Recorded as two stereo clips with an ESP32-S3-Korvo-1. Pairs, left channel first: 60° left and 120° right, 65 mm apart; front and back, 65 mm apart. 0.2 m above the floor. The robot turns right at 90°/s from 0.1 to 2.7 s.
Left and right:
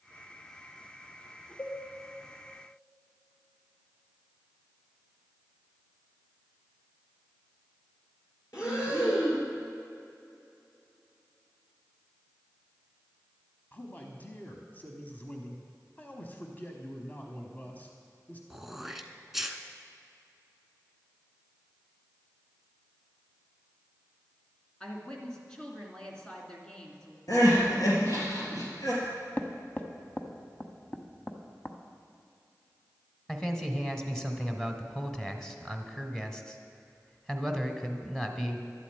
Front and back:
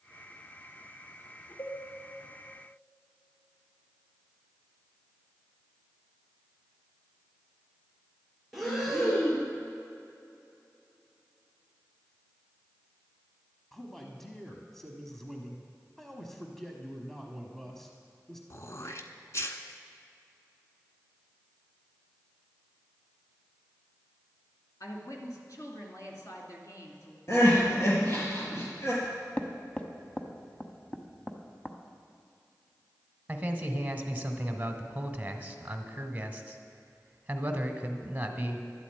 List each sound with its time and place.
1.6 s a cowbell: 5° right, 5 m; by 1.8 s 15° left, 5 m
8.5 s breathing: 90° left, 3.5 m
13.7 s a man speaking: 80° left, 1.2 m
18.5 s throat clearing: 35° right, 0.9 m
24.8 s a woman speaking: 15° right, 2.5 m
27.3 s crying: 45° left, 4 m
29.0 s knocking: 45° left, 1.0 m
33.3 s a man speaking: 140° left, 1.2 m